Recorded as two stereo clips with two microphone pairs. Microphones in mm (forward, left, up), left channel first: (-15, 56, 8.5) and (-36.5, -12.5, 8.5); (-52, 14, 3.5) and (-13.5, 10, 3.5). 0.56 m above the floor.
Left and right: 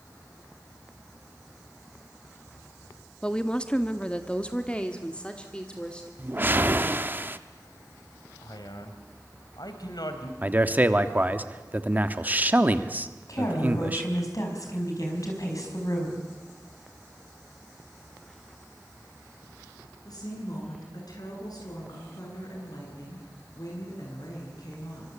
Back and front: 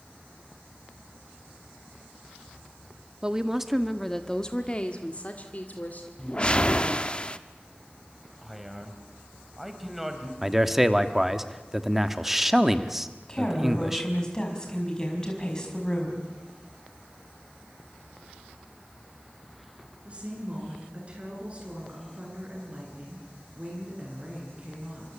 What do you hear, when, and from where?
3.2 s a woman speaking: 20° left, 1.2 m; by 6.1 s 145° left, 2.5 m
6.2 s a whoosh: 150° right, 0.9 m
8.4 s a man speaking: 80° left, 3 m
10.4 s a man speaking: 85° right, 1.2 m
13.3 s a woman speaking: 105° left, 5 m
20.1 s a woman speaking: 50° left, 9.5 m